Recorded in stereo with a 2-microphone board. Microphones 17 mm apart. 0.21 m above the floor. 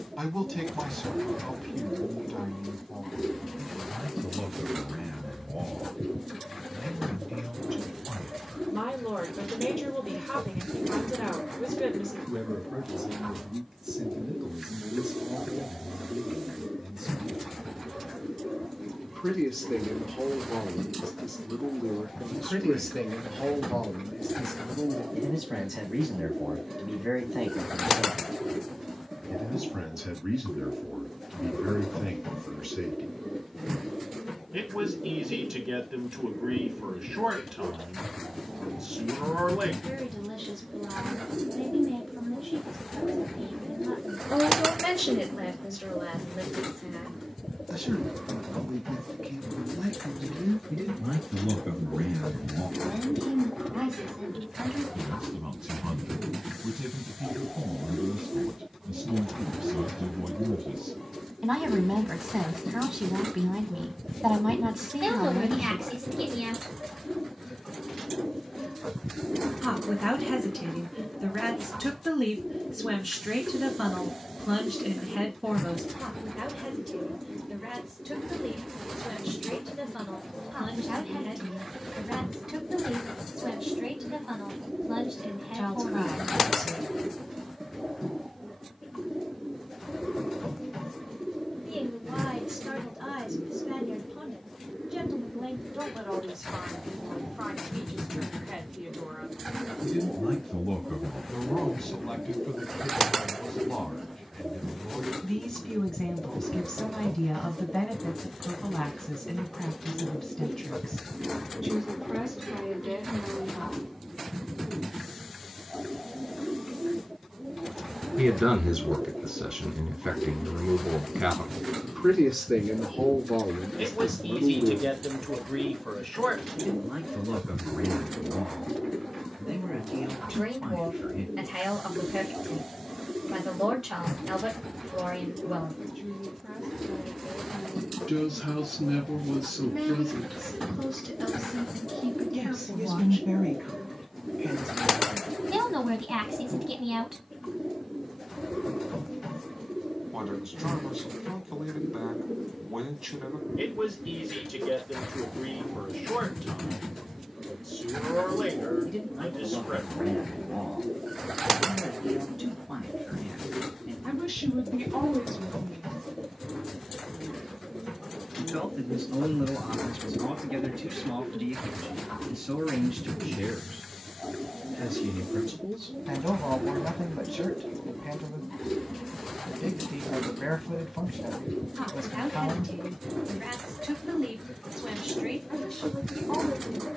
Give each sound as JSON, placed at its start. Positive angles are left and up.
{"t": 0.2, "sound": "a man speaking", "side_deg": 20, "distance_m": 1.0}
{"t": 3.6, "sound": "a man speaking", "side_deg": -10, "distance_m": 3.0}
{"t": 8.7, "sound": "a woman speaking", "side_deg": 10, "distance_m": 2.5}
{"t": 12.3, "sound": "a man speaking", "side_deg": -25, "distance_m": 1.8}
{"t": 19.0, "sound": "a man speaking", "side_deg": 15, "distance_m": 1.3}
{"t": 22.3, "sound": "a man speaking", "side_deg": 20, "distance_m": 1.0}
{"t": 25.1, "sound": "a man speaking", "side_deg": -10, "distance_m": 1.1}
{"t": 29.3, "sound": "a man speaking", "side_deg": -20, "distance_m": 2.5}
{"t": 34.5, "sound": "a man speaking", "side_deg": -25, "distance_m": 1.1}
{"t": 39.8, "sound": "a woman speaking", "side_deg": -5, "distance_m": 2.5}
{"t": 44.3, "sound": "a woman speaking", "side_deg": -5, "distance_m": 3.0}
{"t": 47.7, "sound": "a man speaking", "side_deg": -20, "distance_m": 1.4}
{"t": 50.7, "sound": "a man speaking", "side_deg": -15, "distance_m": 3.0}
{"t": 52.8, "sound": "a woman speaking", "side_deg": -35, "distance_m": 1.4}
{"t": 54.9, "sound": "a man speaking", "side_deg": -35, "distance_m": 1.9}
{"t": 61.4, "sound": "a woman speaking", "side_deg": -30, "distance_m": 1.1}
{"t": 65.0, "sound": "a woman speaking", "side_deg": -10, "distance_m": 3.0}
{"t": 69.6, "sound": "a woman speaking", "side_deg": 5, "distance_m": 2.0}
{"t": 76.0, "sound": "a woman speaking", "side_deg": 5, "distance_m": 2.5}
{"t": 80.5, "sound": "a woman speaking", "side_deg": -20, "distance_m": 1.0}
{"t": 85.5, "sound": "a woman speaking", "side_deg": 20, "distance_m": 1.2}
{"t": 91.7, "sound": "a woman speaking", "side_deg": -15, "distance_m": 2.5}
{"t": 95.7, "sound": "a woman speaking", "side_deg": -30, "distance_m": 1.6}
{"t": 99.8, "sound": "a man speaking", "side_deg": 20, "distance_m": 1.6}
{"t": 101.3, "sound": "a man speaking", "side_deg": 30, "distance_m": 1.3}
{"t": 105.2, "sound": "a woman speaking", "side_deg": 30, "distance_m": 1.7}
{"t": 111.6, "sound": "a woman speaking", "side_deg": -15, "distance_m": 2.0}
{"t": 118.2, "sound": "a man speaking", "side_deg": -40, "distance_m": 1.5}
{"t": 121.8, "sound": "a man speaking", "side_deg": -5, "distance_m": 2.0}
{"t": 123.8, "sound": "a man speaking", "side_deg": 15, "distance_m": 1.0}
{"t": 126.5, "sound": "a man speaking", "side_deg": -20, "distance_m": 2.0}
{"t": 130.3, "sound": "a woman speaking", "side_deg": -10, "distance_m": 3.0}
{"t": 135.9, "sound": "a woman speaking", "side_deg": 0, "distance_m": 2.0}
{"t": 138.1, "sound": "a woman speaking", "side_deg": 15, "distance_m": 2.5}
{"t": 139.7, "sound": "a woman speaking", "side_deg": 10, "distance_m": 2.5}
{"t": 142.3, "sound": "a woman speaking", "side_deg": 0, "distance_m": 1.5}
{"t": 145.5, "sound": "a woman speaking", "side_deg": -25, "distance_m": 1.4}
{"t": 150.1, "sound": "a man speaking", "side_deg": -25, "distance_m": 1.1}
{"t": 153.6, "sound": "a man speaking", "side_deg": 15, "distance_m": 1.8}
{"t": 158.8, "sound": "a man speaking", "side_deg": 5, "distance_m": 2.0}
{"t": 164.1, "sound": "a woman speaking", "side_deg": 10, "distance_m": 3.0}
{"t": 168.4, "sound": "a man speaking", "side_deg": -25, "distance_m": 2.5}
{"t": 173.2, "sound": "a man speaking", "side_deg": -5, "distance_m": 2.5}
{"t": 176.1, "sound": "a man speaking", "side_deg": 0, "distance_m": 1.0}
{"t": 181.8, "sound": "a woman speaking", "side_deg": -35, "distance_m": 1.7}
{"t": 185.5, "sound": "a woman speaking", "side_deg": 20, "distance_m": 1.3}